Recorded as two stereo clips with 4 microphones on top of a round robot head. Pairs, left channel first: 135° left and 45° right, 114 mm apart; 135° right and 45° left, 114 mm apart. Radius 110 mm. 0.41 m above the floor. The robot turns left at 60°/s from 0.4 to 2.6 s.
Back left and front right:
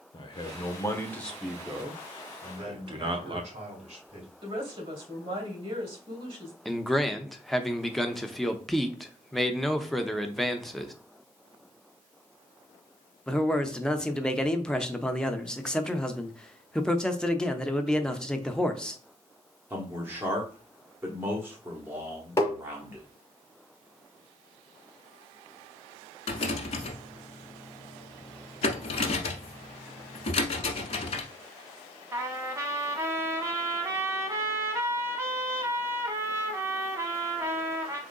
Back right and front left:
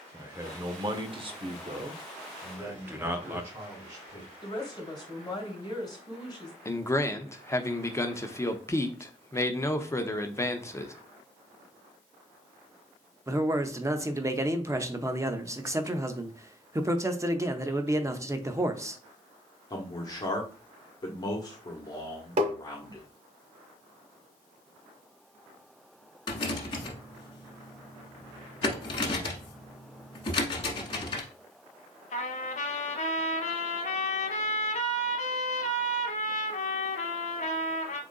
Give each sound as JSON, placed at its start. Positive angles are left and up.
{"t": 0.1, "sound": "a man speaking", "azimuth_deg": 105, "distance_m": 1.2}
{"t": 2.4, "sound": "a man speaking", "azimuth_deg": -10, "distance_m": 3.0}
{"t": 4.4, "sound": "a woman speaking", "azimuth_deg": -85, "distance_m": 2.5}
{"t": 6.7, "sound": "a man speaking", "azimuth_deg": -135, "distance_m": 0.8}
{"t": 13.3, "sound": "a man speaking", "azimuth_deg": 60, "distance_m": 0.8}
{"t": 19.7, "sound": "a man speaking", "azimuth_deg": -105, "distance_m": 1.5}
{"t": 22.4, "sound": "tapping", "azimuth_deg": 65, "distance_m": 1.1}
{"t": 26.3, "sound": "a rattle", "azimuth_deg": 175, "distance_m": 0.9}
{"t": 32.1, "sound": "a trumpet", "azimuth_deg": -115, "distance_m": 0.6}